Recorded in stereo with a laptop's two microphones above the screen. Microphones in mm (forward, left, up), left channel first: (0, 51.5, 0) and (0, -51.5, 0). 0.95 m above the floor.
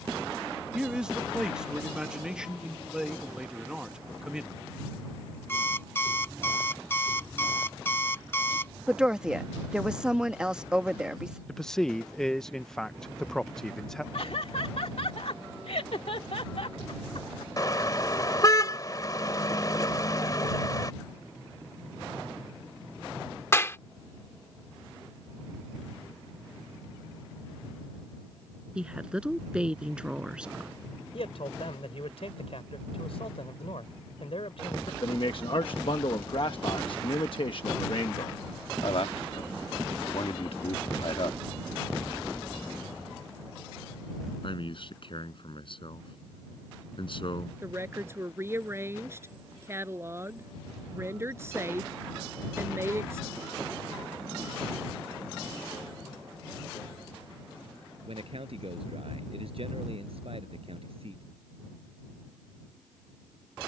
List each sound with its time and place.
0.7 s a man speaking: 10° right (ahead or behind)
5.5 s an alarm clock: 25° left (ahead or behind)
8.9 s a woman speaking: 5° right (ahead or behind)
11.5 s a man speaking: 5° left (ahead or behind)
14.1 s laughter: 75° left (ahead or behind)
17.6 s a car horn: 35° left (ahead or behind)
23.5 s a clap: 25° left (ahead or behind)
28.8 s a woman speaking: 10° right (ahead or behind)
31.1 s a man speaking: 65° left (ahead or behind)
35.0 s a man speaking: 55° left (ahead or behind)
38.8 s a man speaking: 65° left (ahead or behind)
44.4 s a man speaking: 55° left (ahead or behind)
47.6 s a woman speaking: 25° right (ahead or behind)
58.1 s a man speaking: 65° right (ahead or behind)